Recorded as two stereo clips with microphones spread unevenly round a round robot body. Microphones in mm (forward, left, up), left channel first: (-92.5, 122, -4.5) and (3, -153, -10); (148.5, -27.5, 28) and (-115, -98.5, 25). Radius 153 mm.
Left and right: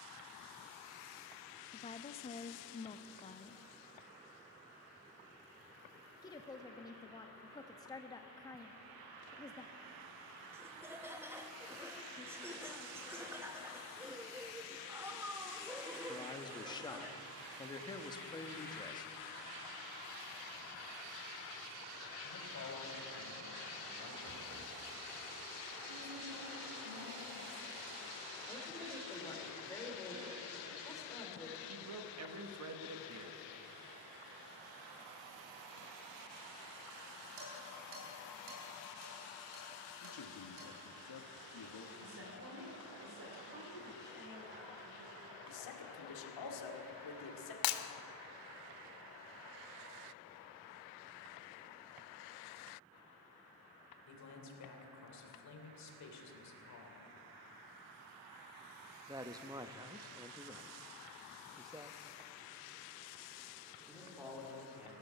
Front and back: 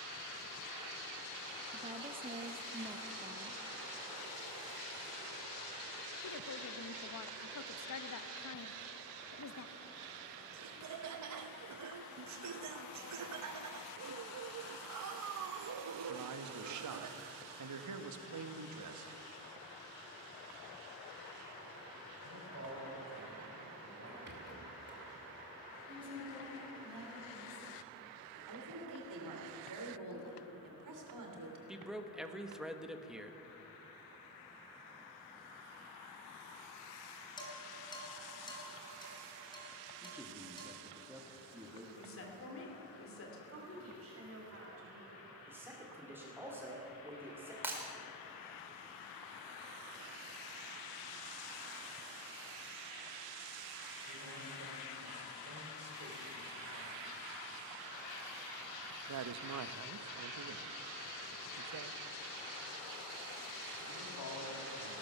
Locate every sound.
1.7 s a woman speaking: 155° left, 0.6 m
6.2 s a woman speaking: 30° left, 0.7 m
10.5 s laughter: 150° right, 0.6 m
16.1 s a man speaking: 175° right, 1.0 m
22.2 s a man speaking: 140° left, 4 m
24.3 s a rattle: 115° right, 2.5 m
25.9 s a woman speaking: 90° right, 6.5 m
28.5 s a woman speaking: 170° right, 3 m
31.7 s a man speaking: 75° right, 1.3 m
37.4 s dishes clattering: 60° right, 4 m
40.0 s a man speaking: 115° left, 1.5 m
42.0 s a woman speaking: 25° right, 3 m
43.5 s a woman speaking: 130° right, 6 m
45.5 s a man speaking: 115° left, 2 m
47.6 s breaking glass: 110° left, 1.1 m
54.1 s a man speaking: 140° left, 3 m
59.1 s a woman speaking: 150° right, 0.7 m
63.9 s a man speaking: 15° left, 2.5 m